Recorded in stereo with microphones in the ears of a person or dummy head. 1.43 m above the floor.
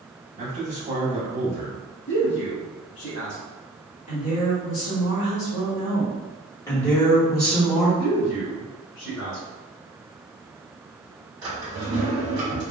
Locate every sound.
0.4 s a man speaking: 35° right (ahead or behind), 1.4 m
2.1 s a man speaking: 70° left (ahead or behind), 0.5 m
4.1 s a woman speaking: 65° left (ahead or behind), 1.6 m
6.7 s a woman speaking: 15° left (ahead or behind), 1.4 m
8.0 s a man speaking: 75° left (ahead or behind), 1.9 m
11.4 s a drawer: 20° right (ahead or behind), 1.3 m